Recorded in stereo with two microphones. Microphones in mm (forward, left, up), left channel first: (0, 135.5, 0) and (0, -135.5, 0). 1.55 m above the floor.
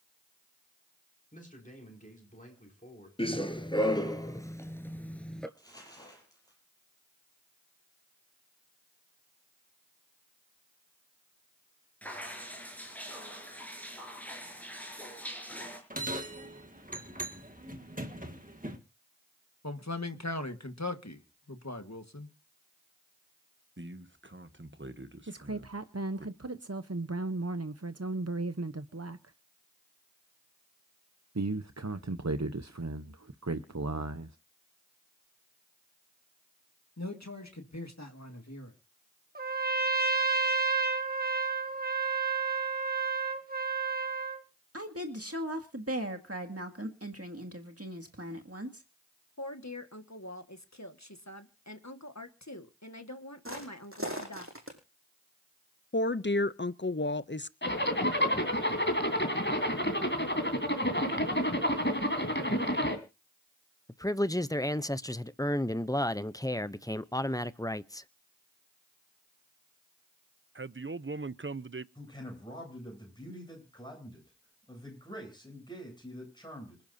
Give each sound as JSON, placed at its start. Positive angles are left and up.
{"t": 1.3, "sound": "a man speaking", "side_deg": 30, "distance_m": 6.0}
{"t": 3.2, "sound": "running footsteps", "side_deg": 20, "distance_m": 1.7}
{"t": 5.6, "sound": "crumpling", "side_deg": 15, "distance_m": 7.0}
{"t": 12.0, "sound": "dripping", "side_deg": 5, "distance_m": 5.0}
{"t": 15.9, "sound": "a bell", "side_deg": -30, "distance_m": 1.8}
{"t": 19.6, "sound": "a man speaking", "side_deg": 80, "distance_m": 1.5}
{"t": 23.8, "sound": "a man speaking", "side_deg": -45, "distance_m": 1.2}
{"t": 25.3, "sound": "a woman speaking", "side_deg": -65, "distance_m": 0.7}
{"t": 31.4, "sound": "a man speaking", "side_deg": -80, "distance_m": 0.8}
{"t": 37.0, "sound": "a man speaking", "side_deg": 80, "distance_m": 2.0}
{"t": 39.4, "sound": "a trumpet", "side_deg": -35, "distance_m": 1.9}
{"t": 44.7, "sound": "a woman speaking", "side_deg": -60, "distance_m": 2.0}
{"t": 49.4, "sound": "a woman speaking", "side_deg": 80, "distance_m": 1.6}
{"t": 53.5, "sound": "footsteps", "side_deg": -50, "distance_m": 5.5}
{"t": 55.9, "sound": "a woman speaking", "side_deg": 40, "distance_m": 0.6}
{"t": 57.6, "sound": "a zipper", "side_deg": 45, "distance_m": 2.5}
{"t": 63.9, "sound": "a man speaking", "side_deg": 15, "distance_m": 0.6}
{"t": 70.5, "sound": "a man speaking", "side_deg": -45, "distance_m": 0.5}
{"t": 72.0, "sound": "a man speaking", "side_deg": 15, "distance_m": 9.0}